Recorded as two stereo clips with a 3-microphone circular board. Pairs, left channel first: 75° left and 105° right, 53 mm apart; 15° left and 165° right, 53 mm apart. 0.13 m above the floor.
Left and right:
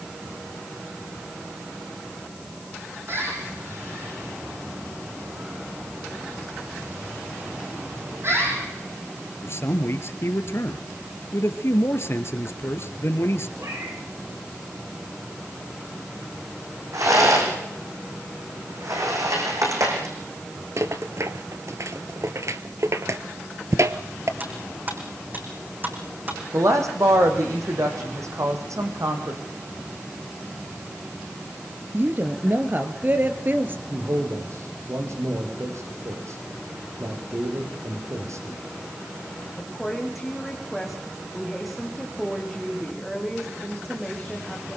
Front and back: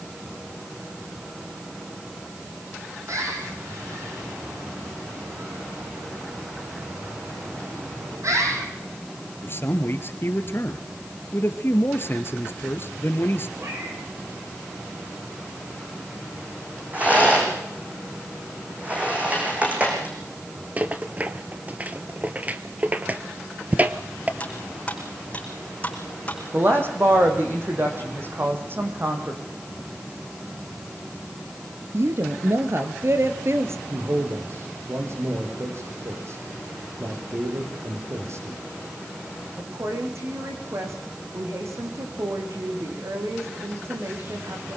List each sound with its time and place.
3.1 s a bird: 145° right, 6.5 m
9.4 s a man speaking: 50° left, 2.5 m
13.6 s a cat meowing: 130° right, 9.5 m
16.9 s a rattle: 100° right, 7.5 m
20.8 s a rattle: 105° right, 1.5 m
24.4 s cutlery clinking: 50° right, 4 m
26.5 s a woman speaking: 115° right, 5 m
31.9 s a woman speaking: 150° right, 2.5 m
33.9 s a man speaking: 130° right, 6.5 m
39.6 s a woman speaking: 165° left, 7.5 m